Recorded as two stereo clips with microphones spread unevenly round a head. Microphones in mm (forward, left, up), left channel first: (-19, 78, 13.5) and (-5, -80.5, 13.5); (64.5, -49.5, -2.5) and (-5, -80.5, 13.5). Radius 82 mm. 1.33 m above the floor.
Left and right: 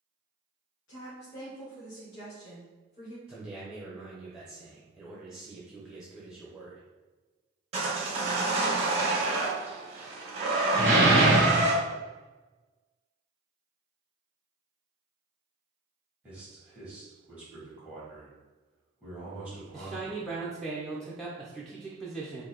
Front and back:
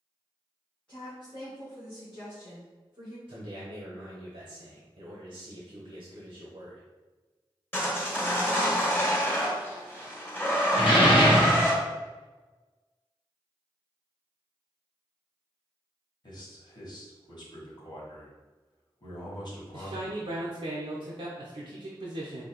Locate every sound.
0.9 s a woman speaking: 105° left, 1.1 m; by 3.2 s 150° left, 2.5 m
3.3 s a man speaking: 170° right, 0.8 m
7.7 s sawing: 35° right, 1.4 m
10.7 s a door slam: 20° left, 1.2 m
16.2 s a man speaking: 5° right, 1.6 m
19.7 s a man speaking: 175° right, 0.5 m